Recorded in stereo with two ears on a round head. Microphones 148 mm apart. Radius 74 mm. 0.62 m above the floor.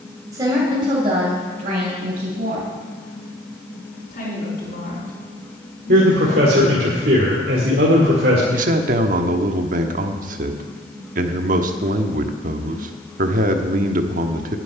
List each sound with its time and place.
0.3 s a woman speaking: 20° right (ahead or behind), 2.5 m; by 2.7 s 55° right (ahead or behind), 3.5 m
4.1 s a woman speaking: 55° left (ahead or behind), 6 m
5.9 s a man speaking: 60° right (ahead or behind), 1.9 m
8.5 s a man speaking: 55° right (ahead or behind), 1.0 m